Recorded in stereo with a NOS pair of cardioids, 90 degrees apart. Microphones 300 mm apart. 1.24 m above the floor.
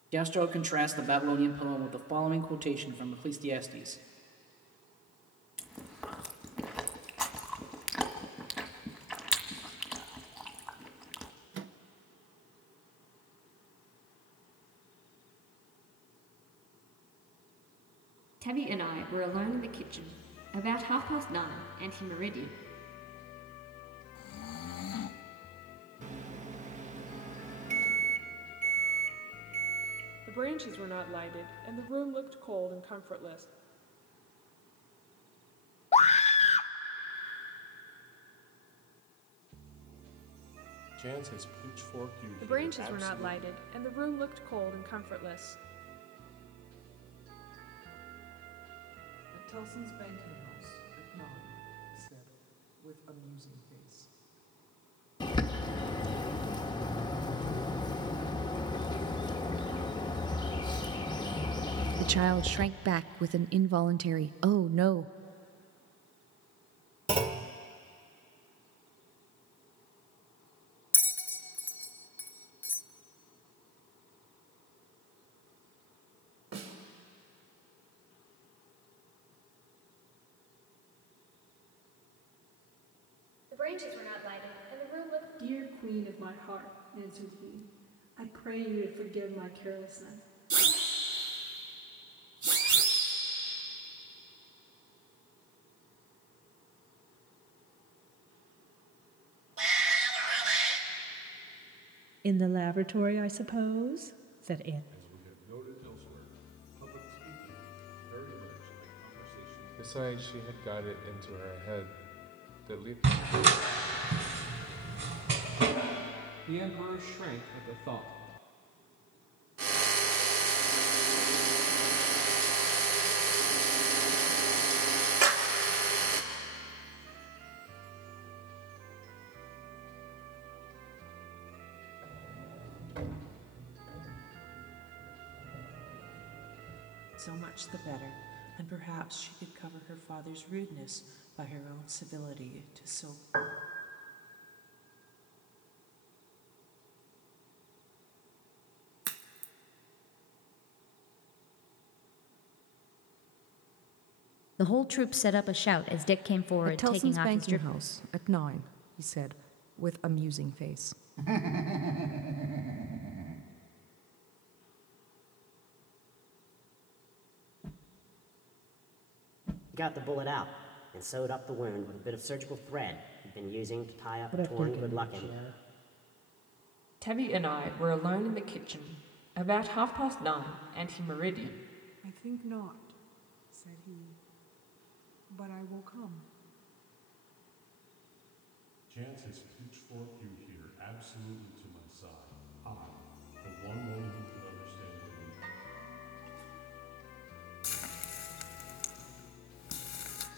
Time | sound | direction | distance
0.1 | a man speaking | 25° right | 1.5 m
5.6 | chewing | straight ahead | 1.5 m
11.5 | a microwave | 40° right | 0.8 m
18.4 | a woman speaking | 30° right | 2.5 m
24.1 | snoring | 55° left | 0.9 m
26.0 | a microwave | 25° right | 1.1 m
30.3 | a woman speaking | 20° right | 1.3 m
35.9 | a scream | 20° left | 0.6 m
41.0 | a man speaking | 15° right | 1.6 m
42.4 | a woman speaking | 55° right | 0.7 m
49.3 | a woman speaking | 70° right | 4 m
55.2 | a bird | 15° left | 1.1 m
62.0 | a woman speaking | 55° right | 0.5 m
67.1 | a clunk | 15° right | 1.6 m
70.9 | a bell | 5° left | 0.6 m
76.5 | a snare drum | 65° right | 4 m
83.5 | a woman speaking | 70° right | 6 m
85.4 | a woman speaking | 50° right | 3 m
90.5 | a siren | 50° right | 6 m
99.6 | a shout | 45° right | 1.9 m
102.2 | a woman speaking | 30° right | 0.8 m
104.9 | a man speaking | 60° right | 5 m
109.8 | a man speaking | 15° right | 1.5 m
113.0 | a dog barking | 40° right | 3 m
116.5 | a man speaking | 70° right | 1.4 m
119.6 | a drill | 70° right | 1.8 m
125.2 | a clap | 50° right | 2.5 m
132.0 | a sliding door | 40° right | 2.5 m
137.2 | a woman speaking | 40° right | 1.7 m
143.3 | a piano | 35° right | 1.4 m
149.1 | a crack | 60° right | 0.9 m
154.6 | a woman speaking | 40° left | 0.7 m
156.7 | a woman speaking | 70° right | 0.5 m
161.2 | laughter | 60° right | 2.5 m
167.6 | a whoosh | 5° left | 1.0 m
169.7 | a man speaking | 10° right | 1.4 m
174.3 | a man speaking | 55° right | 1.1 m
177.0 | a woman speaking | 15° right | 1.7 m
182.0 | a woman speaking | 65° right | 1.4 m
188.9 | a man speaking | 45° right | 3.5 m
195.4 | a bell | 55° right | 6 m
197.6 | frying | 65° left | 1.5 m